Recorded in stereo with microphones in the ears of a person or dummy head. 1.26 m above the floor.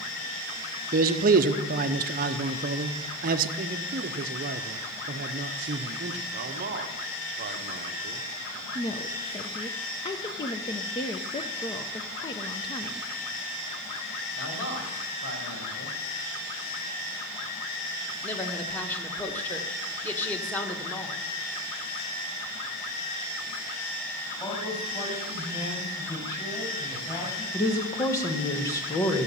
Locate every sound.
0.9 s a man speaking: 45° right (ahead or behind), 0.7 m
3.6 s a man speaking: 40° right (ahead or behind), 0.7 m
6.3 s a man speaking: 45° right (ahead or behind), 1.2 m
8.8 s a woman speaking: 20° left (ahead or behind), 0.6 m
14.3 s a man speaking: 80° left, 5 m
18.2 s a woman speaking: 10° left (ahead or behind), 1.4 m
24.4 s a man speaking: 20° left (ahead or behind), 6.5 m
27.5 s a woman speaking: 15° left (ahead or behind), 1.3 m